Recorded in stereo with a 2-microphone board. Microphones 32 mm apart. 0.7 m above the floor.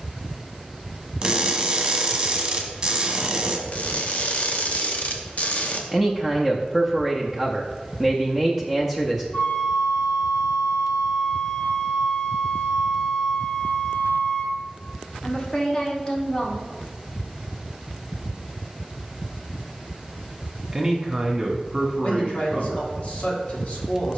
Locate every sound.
1.2 s crushing: 30° right (ahead or behind), 1.2 m
3.7 s crushing: 50° left (ahead or behind), 0.8 m
5.9 s a man speaking: 10° left (ahead or behind), 0.6 m
9.3 s a flute: 70° left (ahead or behind), 3 m
15.2 s a woman speaking: 25° left (ahead or behind), 1.3 m
20.7 s a man speaking: 25° right (ahead or behind), 1.3 m
22.0 s a man speaking: 50° left (ahead or behind), 1.8 m